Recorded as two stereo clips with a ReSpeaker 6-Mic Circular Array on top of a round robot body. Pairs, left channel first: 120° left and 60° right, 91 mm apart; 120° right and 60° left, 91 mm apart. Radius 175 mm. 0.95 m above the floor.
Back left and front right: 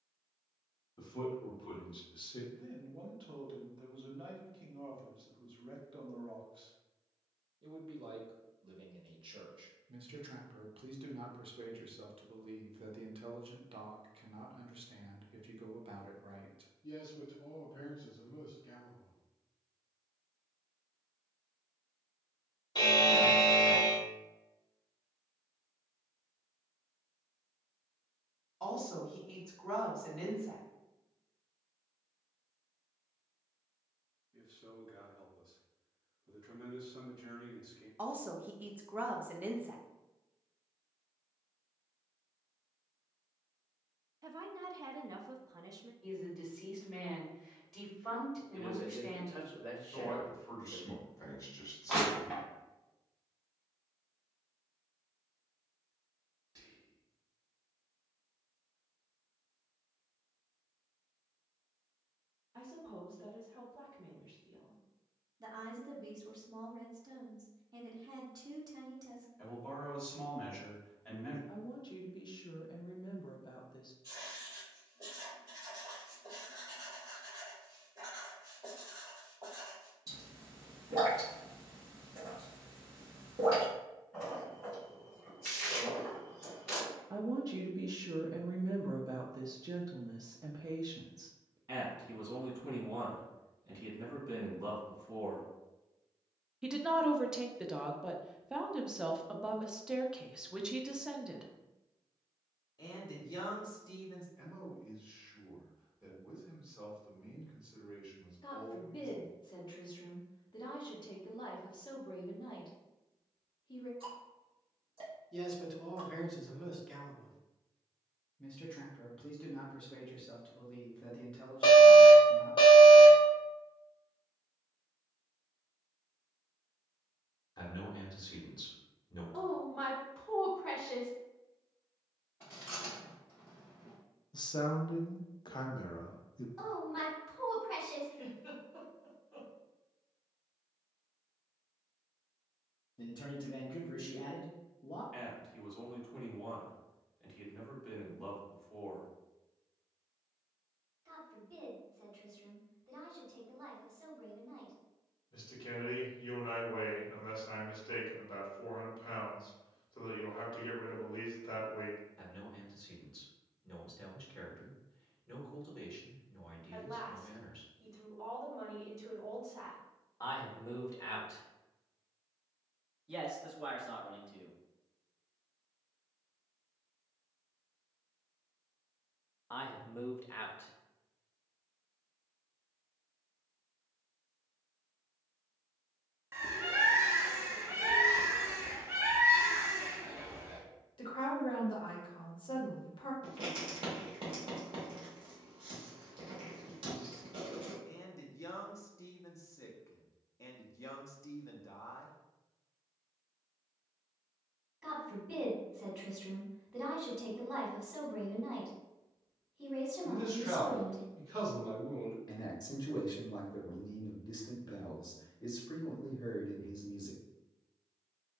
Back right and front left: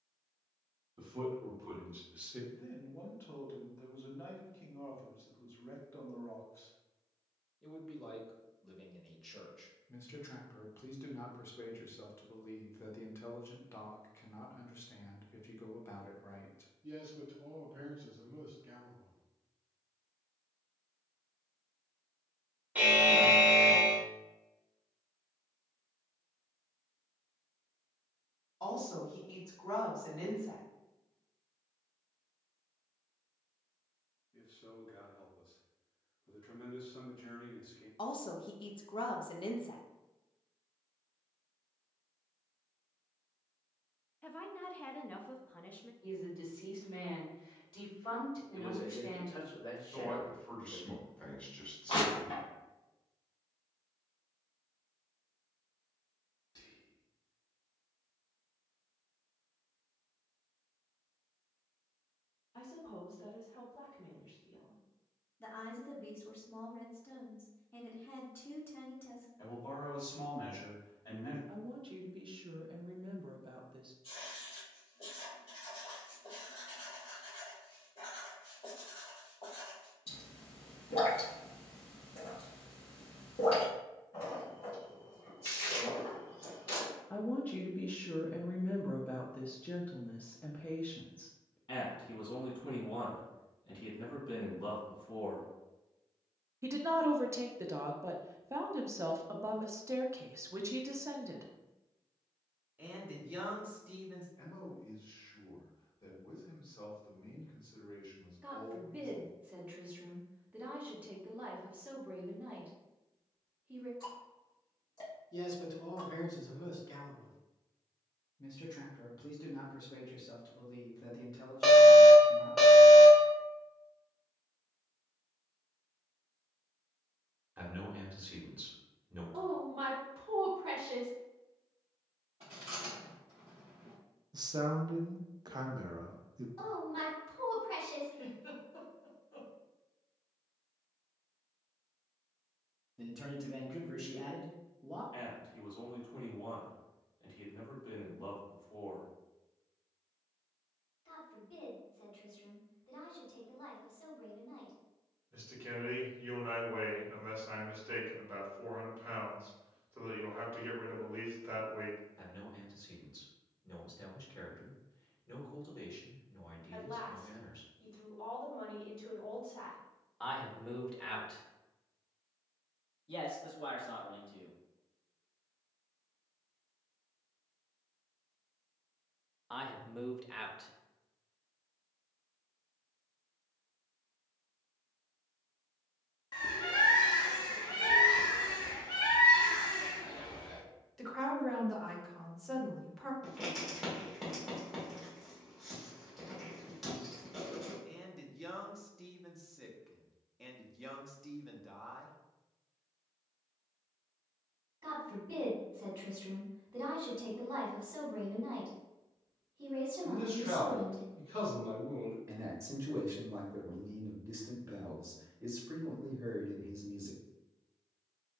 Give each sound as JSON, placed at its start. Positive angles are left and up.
{"t": 1.0, "sound": "a man speaking", "azimuth_deg": 85, "distance_m": 0.9}
{"t": 2.5, "sound": "a man speaking", "azimuth_deg": -60, "distance_m": 1.0}
{"t": 7.6, "sound": "a man speaking", "azimuth_deg": -35, "distance_m": 0.7}
{"t": 9.9, "sound": "a man speaking", "azimuth_deg": -60, "distance_m": 0.6}
{"t": 16.8, "sound": "a man speaking", "azimuth_deg": 110, "distance_m": 0.7}
{"t": 22.8, "sound": "a buzzer", "azimuth_deg": 130, "distance_m": 1.0}
{"t": 28.6, "sound": "a woman speaking", "azimuth_deg": -160, "distance_m": 1.6}
{"t": 34.3, "sound": "a man speaking", "azimuth_deg": -95, "distance_m": 1.2}
{"t": 38.0, "sound": "a woman speaking", "azimuth_deg": -130, "distance_m": 0.5}
{"t": 44.2, "sound": "a woman speaking", "azimuth_deg": -60, "distance_m": 0.6}
{"t": 46.0, "sound": "a woman speaking", "azimuth_deg": -150, "distance_m": 1.7}
{"t": 48.5, "sound": "a man speaking", "azimuth_deg": -100, "distance_m": 1.4}
{"t": 49.9, "sound": "a man speaking", "azimuth_deg": 165, "distance_m": 1.0}
{"t": 51.9, "sound": "crushing", "azimuth_deg": -155, "distance_m": 0.6}
{"t": 56.5, "sound": "whispering", "azimuth_deg": -100, "distance_m": 1.5}
{"t": 62.5, "sound": "a woman speaking", "azimuth_deg": -110, "distance_m": 1.2}
{"t": 65.4, "sound": "a woman speaking", "azimuth_deg": -70, "distance_m": 0.8}
{"t": 69.4, "sound": "a man speaking", "azimuth_deg": -160, "distance_m": 1.3}
{"t": 71.5, "sound": "a woman speaking", "azimuth_deg": 85, "distance_m": 0.5}
{"t": 74.0, "sound": "writing", "azimuth_deg": -105, "distance_m": 1.5}
{"t": 80.1, "sound": "a pop", "azimuth_deg": -110, "distance_m": 0.5}
{"t": 84.1, "sound": "a splash", "azimuth_deg": -155, "distance_m": 1.7}
{"t": 87.1, "sound": "a woman speaking", "azimuth_deg": -55, "distance_m": 0.5}
{"t": 91.7, "sound": "a man speaking", "azimuth_deg": -105, "distance_m": 1.9}
{"t": 96.6, "sound": "a woman speaking", "azimuth_deg": 20, "distance_m": 0.6}
{"t": 102.8, "sound": "a man speaking", "azimuth_deg": 125, "distance_m": 1.2}
{"t": 104.4, "sound": "a man speaking", "azimuth_deg": -145, "distance_m": 1.6}
{"t": 108.4, "sound": "a woman speaking", "azimuth_deg": 130, "distance_m": 0.8}
{"t": 114.0, "sound": "ticking", "azimuth_deg": -80, "distance_m": 1.0}
{"t": 115.3, "sound": "a man speaking", "azimuth_deg": -155, "distance_m": 1.0}
{"t": 118.4, "sound": "a man speaking", "azimuth_deg": -160, "distance_m": 0.8}
{"t": 121.6, "sound": "an alarm", "azimuth_deg": 150, "distance_m": 0.7}
{"t": 127.6, "sound": "a man speaking", "azimuth_deg": 125, "distance_m": 1.0}
{"t": 129.3, "sound": "a woman speaking", "azimuth_deg": 35, "distance_m": 0.6}
{"t": 132.4, "sound": "chewing", "azimuth_deg": 55, "distance_m": 0.5}
{"t": 134.3, "sound": "a man speaking", "azimuth_deg": 95, "distance_m": 0.5}
{"t": 136.6, "sound": "a woman speaking", "azimuth_deg": -145, "distance_m": 1.8}
{"t": 138.1, "sound": "a giggle", "azimuth_deg": -155, "distance_m": 1.8}
{"t": 143.0, "sound": "a man speaking", "azimuth_deg": 150, "distance_m": 0.6}
{"t": 145.1, "sound": "a man speaking", "azimuth_deg": -155, "distance_m": 1.2}
{"t": 151.1, "sound": "a woman speaking", "azimuth_deg": -110, "distance_m": 1.5}
{"t": 155.3, "sound": "a man speaking", "azimuth_deg": 120, "distance_m": 1.0}
{"t": 162.2, "sound": "a man speaking", "azimuth_deg": -160, "distance_m": 1.3}
{"t": 166.7, "sound": "a woman speaking", "azimuth_deg": -110, "distance_m": 1.7}
{"t": 170.2, "sound": "a man speaking", "azimuth_deg": 160, "distance_m": 1.0}
{"t": 173.1, "sound": "a man speaking", "azimuth_deg": -140, "distance_m": 1.0}
{"t": 179.5, "sound": "a man speaking", "azimuth_deg": 145, "distance_m": 0.6}
{"t": 186.3, "sound": "a bird", "azimuth_deg": -110, "distance_m": 0.8}
{"t": 191.0, "sound": "a woman speaking", "azimuth_deg": 150, "distance_m": 0.8}
{"t": 193.2, "sound": "writing", "azimuth_deg": -30, "distance_m": 0.6}
{"t": 197.8, "sound": "a man speaking", "azimuth_deg": 145, "distance_m": 0.7}
{"t": 204.8, "sound": "a woman speaking", "azimuth_deg": 15, "distance_m": 1.0}
{"t": 210.0, "sound": "a man speaking", "azimuth_deg": -105, "distance_m": 1.8}
{"t": 212.3, "sound": "a man speaking", "azimuth_deg": 110, "distance_m": 1.1}